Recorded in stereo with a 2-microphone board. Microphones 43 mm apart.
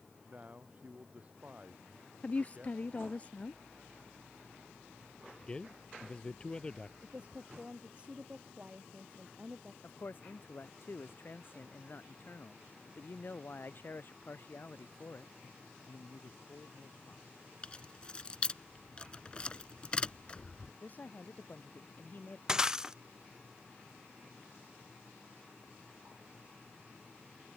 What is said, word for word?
Now she will despise. Have you studied all this now? Gil, there's two other ducks. It was performed with suitable quietness and unaffected. Of course, intellect, too, is transient and not eternal. But you know why I cherish a partiality for it. I mean, neither cold nor hot. This I handed to Bundy, and he made...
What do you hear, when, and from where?
0.2 s a man speaking: 35° right (ahead or behind)
2.2 s a woman speaking: 35° left (ahead or behind)
5.4 s a man speaking: 20° left (ahead or behind)
7.0 s a woman speaking: 25° right (ahead or behind)
9.8 s a man speaking: 50° left (ahead or behind)
15.9 s a man speaking: 80° left
17.6 s keys jangling: 25° left (ahead or behind)
20.8 s a woman speaking: 40° left (ahead or behind)
22.5 s breaking glass: 15° right (ahead or behind)